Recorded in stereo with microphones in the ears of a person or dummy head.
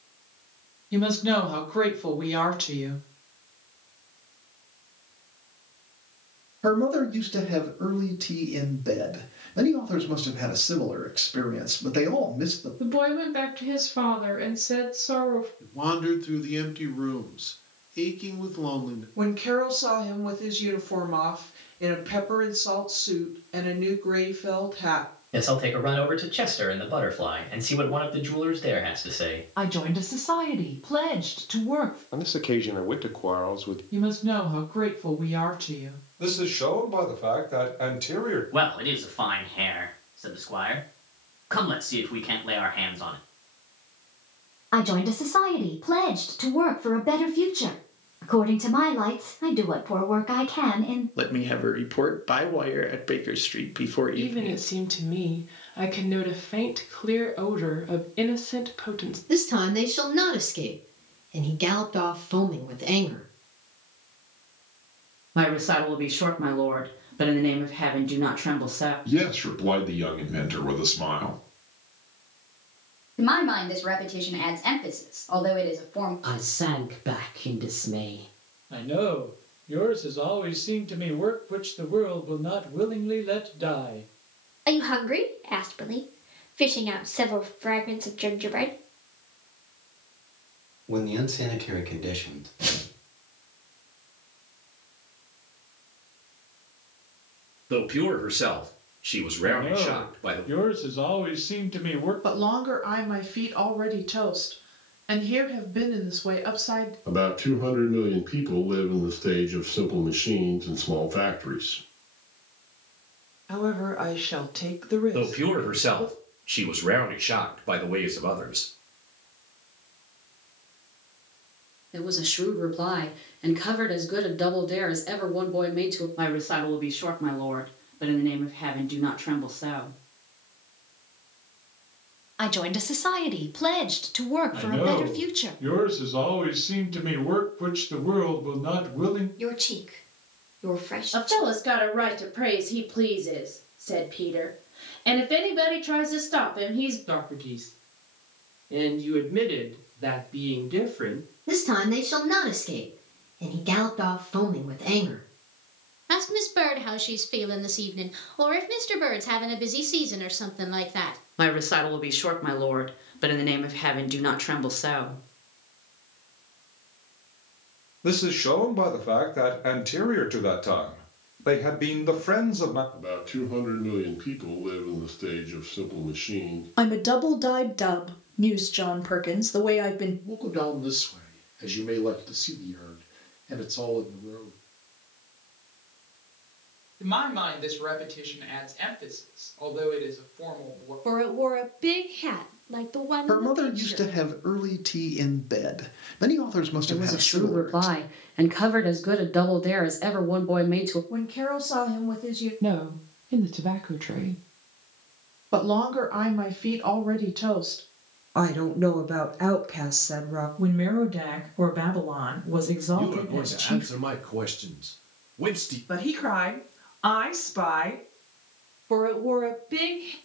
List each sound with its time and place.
0.9 s a woman speaking: 5° right (ahead or behind), 2.5 m
6.6 s a man speaking: 45° right (ahead or behind), 2 m
12.8 s a woman speaking: 55° right (ahead or behind), 1.2 m
15.6 s a man speaking: 5° left (ahead or behind), 0.9 m
19.2 s a woman speaking: 55° right (ahead or behind), 1.2 m
25.3 s a man speaking: 10° right (ahead or behind), 1.7 m
29.6 s a woman speaking: 5° left (ahead or behind), 0.6 m
32.1 s a man speaking: 30° left (ahead or behind), 0.6 m
33.9 s a woman speaking: 40° right (ahead or behind), 1.4 m
36.2 s a man speaking: 45° right (ahead or behind), 3 m
38.5 s a man speaking: 10° right (ahead or behind), 1.7 m
44.7 s a woman speaking: 20° left (ahead or behind), 0.6 m
51.2 s a man speaking: 40° left (ahead or behind), 0.7 m
54.2 s a woman speaking: 10° left (ahead or behind), 1.0 m
59.3 s a woman speaking: 55° right (ahead or behind), 1.0 m
65.3 s a woman speaking: 55° right (ahead or behind), 0.8 m
69.0 s a man speaking: 5° right (ahead or behind), 2.5 m
73.2 s a woman speaking: 20° left (ahead or behind), 1.1 m
76.2 s a man speaking: 65° right (ahead or behind), 0.7 m
78.7 s a man speaking: 35° right (ahead or behind), 1.6 m
84.7 s a woman speaking: 10° right (ahead or behind), 1.2 m
90.9 s a man speaking: 45° right (ahead or behind), 2.5 m
92.6 s a whoosh: 55° right (ahead or behind), 1.4 m
97.7 s a man speaking: 65° right (ahead or behind), 1.1 m
99.4 s a man speaking: 40° left (ahead or behind), 0.8 m
102.2 s a woman speaking: 80° right, 1.1 m
107.0 s a man speaking: 20° right (ahead or behind), 2.5 m
113.5 s a woman speaking: 5° left (ahead or behind), 1.0 m
115.1 s a man speaking: 45° right (ahead or behind), 1.0 m
121.9 s a woman speaking: 5° right (ahead or behind), 1.4 m
126.2 s a woman speaking: 30° right (ahead or behind), 2 m
132.4 s a woman speaking: centre (ahead or behind), 0.9 m
134.5 s a man speaking: 35° right (ahead or behind), 2 m
139.4 s a woman speaking: 5° right (ahead or behind), 1.5 m
141.1 s a woman speaking: 30° right (ahead or behind), 2 m
147.1 s a man speaking: 75° right (ahead or behind), 1.7 m
151.5 s a woman speaking: 30° right (ahead or behind), 1.1 m
156.1 s a woman speaking: 70° right (ahead or behind), 0.8 m
161.4 s a woman speaking: 55° left (ahead or behind), 0.8 m
168.0 s a man speaking: 55° left (ahead or behind), 1.0 m
172.9 s a man speaking: centre (ahead or behind), 1.0 m
176.8 s a woman speaking: 15° left (ahead or behind), 0.9 m
180.2 s a man speaking: centre (ahead or behind), 2 m
187.0 s a woman speaking: 45° right (ahead or behind), 2.5 m
191.1 s a woman speaking: 55° right (ahead or behind), 0.7 m
193.3 s a man speaking: 60° left (ahead or behind), 0.7 m
196.9 s a woman speaking: 10° right (ahead or behind), 0.6 m
201.1 s a woman speaking: 25° left (ahead or behind), 0.6 m
202.6 s a woman speaking: 45° right (ahead or behind), 0.5 m
205.5 s a woman speaking: 20° right (ahead or behind), 0.7 m
208.3 s a woman speaking: 20° right (ahead or behind), 0.5 m
210.6 s a woman speaking: 25° right (ahead or behind), 1.0 m
213.0 s a man speaking: 80° right, 0.5 m
215.9 s a woman speaking: centre (ahead or behind), 2.5 m
218.9 s a woman speaking: 45° right (ahead or behind), 0.9 m